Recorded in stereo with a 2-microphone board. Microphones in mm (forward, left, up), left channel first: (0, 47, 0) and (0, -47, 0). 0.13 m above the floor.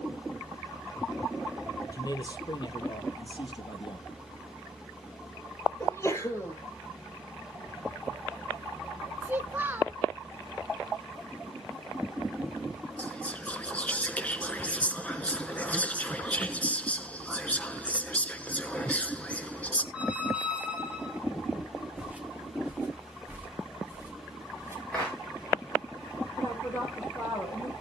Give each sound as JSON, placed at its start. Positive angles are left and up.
{"t": 1.9, "sound": "a man speaking", "side_deg": 45, "distance_m": 2.5}
{"t": 5.8, "sound": "a sneeze", "side_deg": 30, "distance_m": 4.0}
{"t": 9.2, "sound": "a child speaking", "side_deg": -20, "distance_m": 1.1}
{"t": 13.0, "sound": "whispering", "side_deg": 15, "distance_m": 1.3}
{"t": 19.9, "sound": "a squeak", "side_deg": -15, "distance_m": 2.0}
{"t": 22.0, "sound": "footsteps", "side_deg": -15, "distance_m": 2.0}
{"t": 24.9, "sound": "a clap", "side_deg": 15, "distance_m": 9.0}
{"t": 26.4, "sound": "a woman speaking", "side_deg": 20, "distance_m": 4.5}